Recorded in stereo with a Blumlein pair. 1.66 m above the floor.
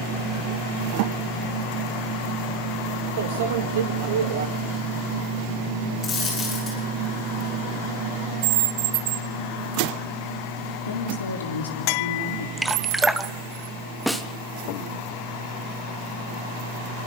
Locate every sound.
3.2 s a microwave: 55° right, 1.9 m
6.0 s a dropped coin: 25° left, 7 m
10.9 s a woman speaking: 70° left, 3.5 m
12.6 s dripping: straight ahead, 1.1 m
14.1 s a snare drum: straight ahead, 1.4 m